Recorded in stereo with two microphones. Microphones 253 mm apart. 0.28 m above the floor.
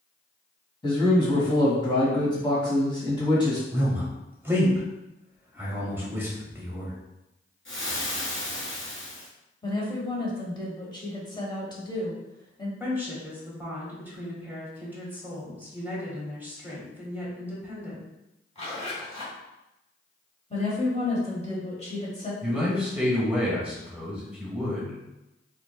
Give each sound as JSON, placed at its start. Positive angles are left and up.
{"t": 0.8, "sound": "a man speaking", "side_deg": 20, "distance_m": 1.7}
{"t": 3.7, "sound": "a man speaking", "side_deg": -10, "distance_m": 1.1}
{"t": 7.7, "sound": "frying", "side_deg": 55, "distance_m": 1.4}
{"t": 9.6, "sound": "a woman speaking", "side_deg": 20, "distance_m": 0.9}
{"t": 12.8, "sound": "a woman speaking", "side_deg": -5, "distance_m": 1.2}
{"t": 18.6, "sound": "a zipper", "side_deg": 25, "distance_m": 1.5}
{"t": 20.5, "sound": "a woman speaking", "side_deg": 25, "distance_m": 1.1}
{"t": 22.4, "sound": "a man speaking", "side_deg": -5, "distance_m": 1.4}